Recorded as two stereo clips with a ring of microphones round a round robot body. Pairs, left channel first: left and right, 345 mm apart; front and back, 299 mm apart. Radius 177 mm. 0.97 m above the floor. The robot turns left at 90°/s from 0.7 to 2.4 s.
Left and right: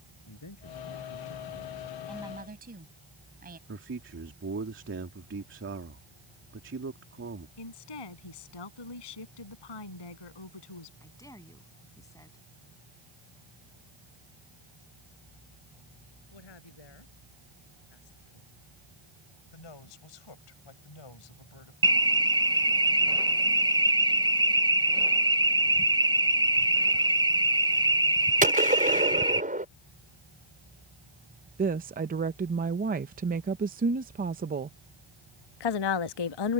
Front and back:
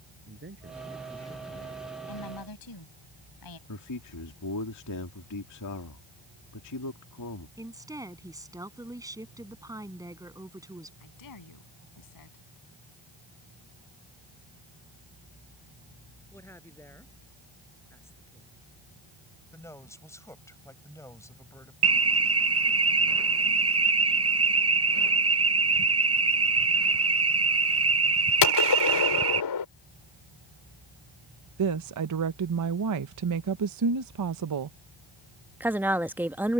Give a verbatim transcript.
Invention. And my mother, too. I... Her features bore the stamp of deep sorrow, but she looked calm. Instead, he stealthily shifted the pine beggar over to his... I dare you, he said. What have you there? Asked the pig. The nose was hooked like the nose of a bird of... This I directed my wife to make up as soon as possible. Cousin Alice gave unreal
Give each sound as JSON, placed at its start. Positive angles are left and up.
{"t": 0.3, "sound": "a man speaking", "azimuth_deg": 130}
{"t": 2.1, "sound": "a woman speaking", "azimuth_deg": 5}
{"t": 3.7, "sound": "a man speaking", "azimuth_deg": -35}
{"t": 7.6, "sound": "a woman speaking", "azimuth_deg": 100}
{"t": 11.0, "sound": "a woman speaking", "azimuth_deg": 10}
{"t": 16.3, "sound": "a woman speaking", "azimuth_deg": 80}
{"t": 19.5, "sound": "a man speaking", "azimuth_deg": 80}
{"t": 21.8, "sound": "an alarm", "azimuth_deg": -165}
{"t": 28.4, "sound": "a gunshot", "azimuth_deg": -25}
{"t": 31.6, "sound": "a woman speaking", "azimuth_deg": -155}
{"t": 35.6, "sound": "a woman speaking", "azimuth_deg": 95}